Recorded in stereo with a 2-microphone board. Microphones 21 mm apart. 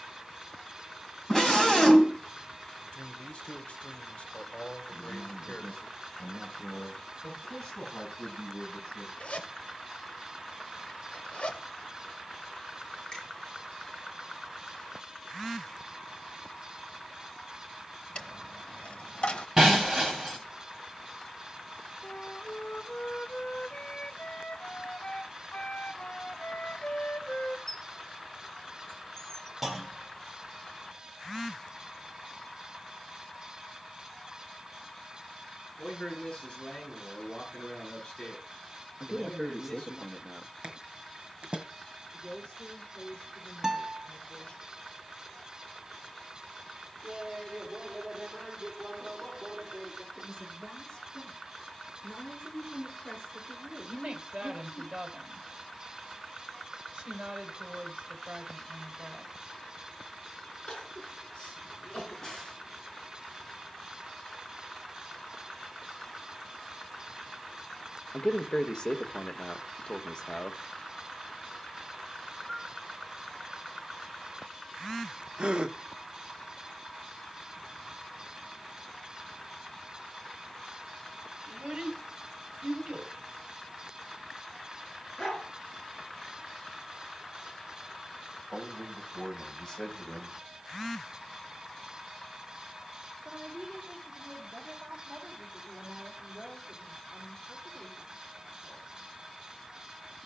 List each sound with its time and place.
1.3 s a scream: 15° left (ahead or behind), 4 m
2.9 s a man speaking: 65° left (ahead or behind), 1.9 m
4.9 s a man speaking: 45° left (ahead or behind), 8.5 m
7.2 s a man speaking: 20° left (ahead or behind), 7.5 m
9.2 s a zipper: 70° left (ahead or behind), 1.7 m
13.1 s a finger snap: 35° left (ahead or behind), 8.5 m
18.1 s a dropped coin: 65° left (ahead or behind), 1.0 m
19.6 s breaking glass: 25° right (ahead or behind), 4.5 m
22.0 s a flute: 65° left (ahead or behind), 0.6 m
27.7 s a squeak: 25° left (ahead or behind), 1.1 m
29.6 s a clunk: 10° right (ahead or behind), 2 m
35.8 s a man speaking: 35° left (ahead or behind), 7 m
39.0 s a man speaking: 10° right (ahead or behind), 0.6 m
40.6 s footsteps: 60° right (ahead or behind), 1.5 m
42.1 s a woman speaking: 40° left (ahead or behind), 7 m
43.6 s a guitar: 25° right (ahead or behind), 1.0 m
47.0 s laughter: 25° right (ahead or behind), 2 m
50.1 s a woman speaking: 35° left (ahead or behind), 7.5 m
53.8 s a woman speaking: 45° right (ahead or behind), 2 m
60.7 s crying: 40° left (ahead or behind), 4 m
62.2 s a crack: 20° left (ahead or behind), 4 m
68.1 s a man speaking: 40° left (ahead or behind), 1.0 m
72.5 s a piano: 10° right (ahead or behind), 0.6 m
75.4 s a gasp: 55° right (ahead or behind), 0.6 m
81.5 s a child speaking: 45° right (ahead or behind), 3 m
85.2 s a dog barking: 25° left (ahead or behind), 5 m
88.5 s a man speaking: 25° left (ahead or behind), 4 m
93.2 s a woman speaking: 20° right (ahead or behind), 3 m